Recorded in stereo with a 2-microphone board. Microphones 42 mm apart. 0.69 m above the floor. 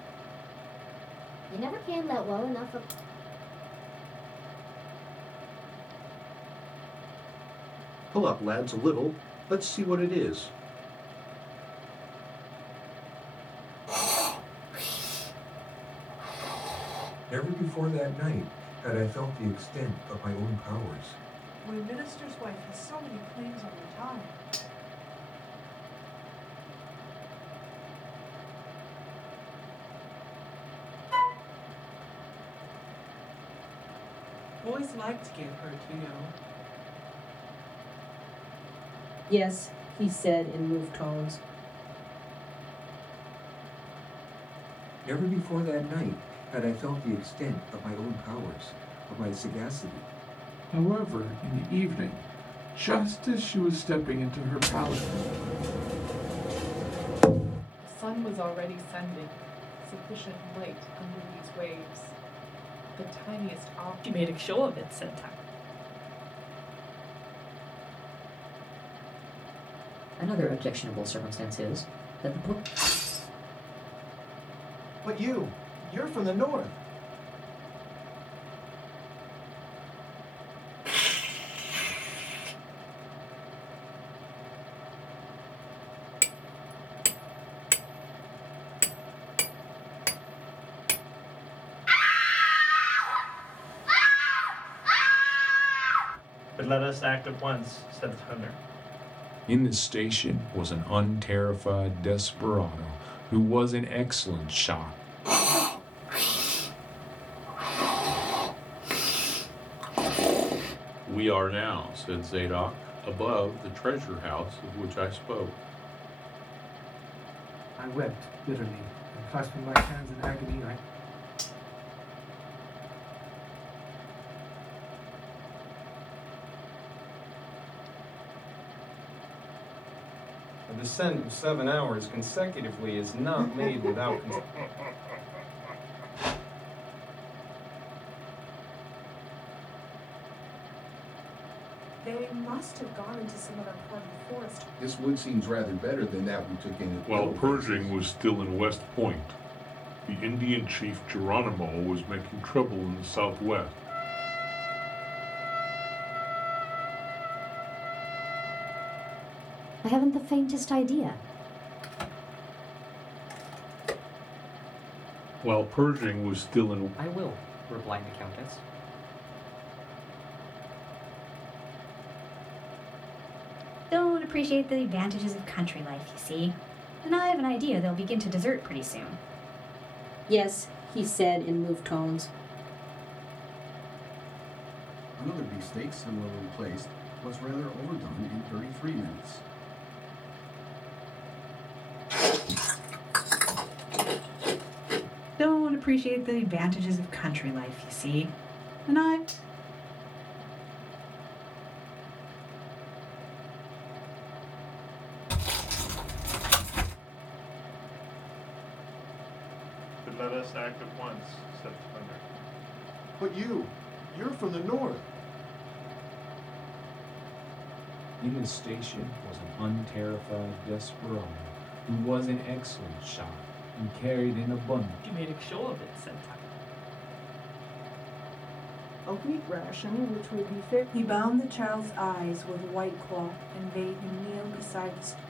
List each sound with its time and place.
1.5 s a woman speaking: 15° left (ahead or behind), 1.9 m
2.9 s a crack: 35° right (ahead or behind), 0.8 m
8.1 s a man speaking: 15° right (ahead or behind), 1.1 m
13.9 s breathing: 5° right (ahead or behind), 1.5 m
17.3 s a man speaking: 5° left (ahead or behind), 1.8 m
21.6 s a woman speaking: 5° right (ahead or behind), 1.5 m
24.5 s cutlery clinking: 30° left (ahead or behind), 0.5 m
31.1 s a flute: 30° left (ahead or behind), 1.8 m
34.6 s a woman speaking: centre (ahead or behind), 1.7 m
39.3 s a woman speaking: 20° left (ahead or behind), 1.8 m
45.0 s a man speaking: 10° right (ahead or behind), 1.1 m
50.7 s a woman speaking: 40° left (ahead or behind), 1.9 m
54.6 s tapping: 10° right (ahead or behind), 0.7 m
57.8 s a woman speaking: 30° left (ahead or behind), 1.3 m
64.0 s a woman speaking: centre (ahead or behind), 0.7 m
70.2 s a man speaking: 15° left (ahead or behind), 0.8 m
72.7 s a dropped coin: centre (ahead or behind), 1.5 m
75.0 s a man speaking: 5° right (ahead or behind), 1.6 m
80.8 s laughter: 30° right (ahead or behind), 0.9 m
86.2 s hammering: 70° left (ahead or behind), 0.7 m
91.9 s a scream: 25° left (ahead or behind), 0.6 m
96.6 s a man speaking: 10° left (ahead or behind), 2 m
99.5 s a man speaking: 5° right (ahead or behind), 0.6 m
105.2 s breathing: 25° right (ahead or behind), 0.9 m
111.1 s a man speaking: 5° right (ahead or behind), 0.6 m
117.8 s a man speaking: 25° right (ahead or behind), 1.3 m
119.8 s a door slam: 25° left (ahead or behind), 2.5 m
121.4 s cutlery clinking: 15° left (ahead or behind), 0.7 m
130.7 s a man speaking: 50° right (ahead or behind), 1.1 m
133.4 s laughter: 25° right (ahead or behind), 0.8 m
136.2 s a whoosh: 30° right (ahead or behind), 1.0 m
142.0 s a woman speaking: 10° left (ahead or behind), 2.5 m
144.8 s a man speaking: 35° right (ahead or behind), 1.1 m
147.1 s a man speaking: 30° right (ahead or behind), 0.6 m
153.9 s a trumpet: 15° left (ahead or behind), 1.2 m
159.8 s a woman speaking: centre (ahead or behind), 1.0 m
161.8 s a crack: 20° left (ahead or behind), 2 m
165.4 s a man speaking: 15° right (ahead or behind), 0.8 m
167.0 s a man speaking: 35° left (ahead or behind), 0.6 m
173.9 s a woman speaking: 15° right (ahead or behind), 0.8 m
180.3 s a woman speaking: 5° left (ahead or behind), 0.7 m
185.2 s a man speaking: 20° left (ahead or behind), 1.0 m
192.1 s chewing: 30° left (ahead or behind), 2.5 m
195.4 s a woman speaking: centre (ahead or behind), 1.0 m
199.3 s cutlery clinking: 35° right (ahead or behind), 0.9 m
205.3 s sawing: 40° left (ahead or behind), 1.4 m
210.1 s a man speaking: 20° left (ahead or behind), 0.8 m
213.2 s a man speaking: 15° left (ahead or behind), 0.6 m
218.2 s a man speaking: 25° left (ahead or behind), 1.8 m
225.0 s a woman speaking: 25° left (ahead or behind), 0.9 m
229.1 s a woman speaking: 50° left (ahead or behind), 1.0 m
230.9 s a woman speaking: 45° left (ahead or behind), 1.5 m